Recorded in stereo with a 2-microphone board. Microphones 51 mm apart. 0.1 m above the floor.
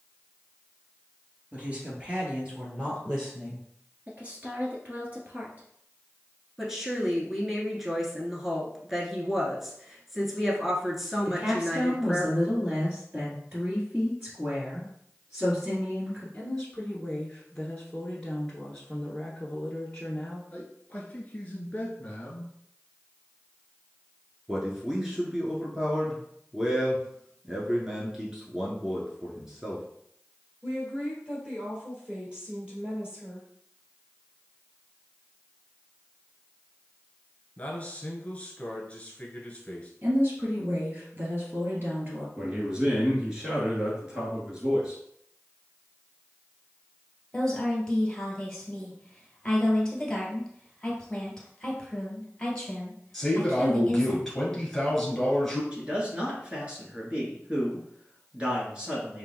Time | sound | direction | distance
1.5 | a woman speaking | 25° right (ahead or behind) | 1.5 m
4.1 | a woman speaking | 30° right (ahead or behind) | 1.8 m
6.6 | a woman speaking | 5° right (ahead or behind) | 1.1 m
11.2 | a woman speaking | 15° right (ahead or behind) | 1.9 m
16.3 | a woman speaking | 10° left (ahead or behind) | 1.1 m
20.5 | a man speaking | 25° left (ahead or behind) | 1.8 m
24.5 | a man speaking | 10° right (ahead or behind) | 1.1 m
30.6 | a woman speaking | 20° right (ahead or behind) | 2.5 m
37.6 | a man speaking | 25° left (ahead or behind) | 1.2 m
40.0 | a woman speaking | 45° right (ahead or behind) | 2 m
42.4 | a man speaking | 15° right (ahead or behind) | 1.5 m
47.3 | a woman speaking | 15° left (ahead or behind) | 1.8 m
53.1 | a man speaking | 5° left (ahead or behind) | 1.8 m
55.7 | a man speaking | 20° right (ahead or behind) | 1.4 m